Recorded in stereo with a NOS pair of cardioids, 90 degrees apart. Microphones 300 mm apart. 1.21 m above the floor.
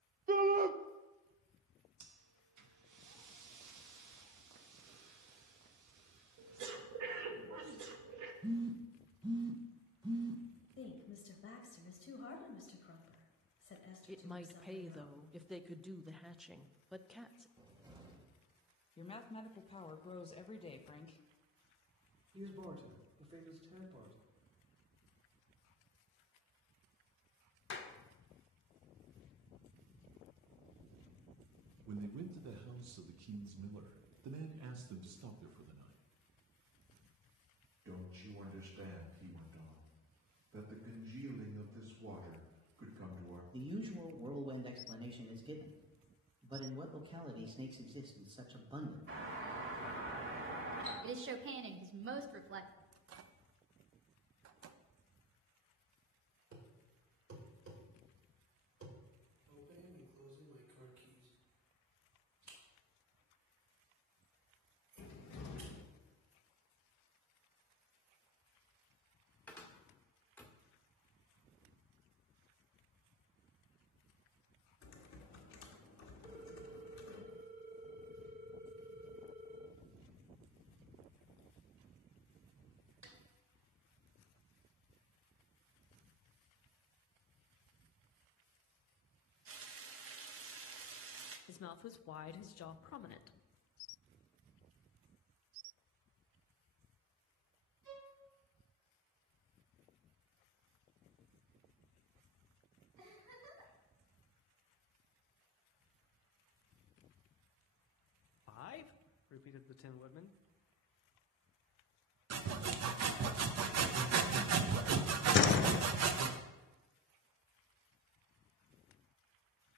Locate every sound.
0.3 s a shout: 30° right, 0.6 m
2.0 s breathing: 65° right, 1.2 m
8.4 s a phone buzzing: 15° right, 1.1 m
10.8 s a woman speaking: 45° left, 1.8 m
14.1 s a woman speaking: straight ahead, 0.6 m
17.6 s a cupboard door: 15° right, 1.1 m
19.0 s a woman speaking: 15° left, 0.8 m
22.3 s a man speaking: 20° right, 1.7 m
27.7 s a clap: 35° left, 1.0 m
31.9 s a man speaking: 60° right, 0.9 m
37.9 s a man speaking: 45° right, 1.8 m
43.5 s a man speaking: 15° right, 1.4 m
49.1 s a doorbell: 40° right, 3 m
51.0 s a woman speaking: 40° right, 0.8 m
52.9 s a microwave: 55° right, 0.6 m
56.5 s a thud: 50° right, 2 m
59.5 s keys jangling: 60° right, 3 m
65.0 s a cupboard door: 55° left, 1.3 m
69.5 s a cupboard door: 5° left, 1.5 m
74.8 s typing on a keyboard: 55° left, 1.7 m
76.2 s a ringtone: 25° right, 1.8 m
83.0 s a snare drum: 40° right, 3 m
89.5 s frying: 45° right, 0.9 m
91.5 s a woman speaking: 50° left, 0.6 m
97.8 s a violin: 45° right, 2.5 m
103.0 s a giggle: 65° right, 3 m
108.5 s a man speaking: 50° left, 0.5 m
112.3 s sawing: 55° right, 0.8 m
115.3 s a door slam: 35° left, 0.7 m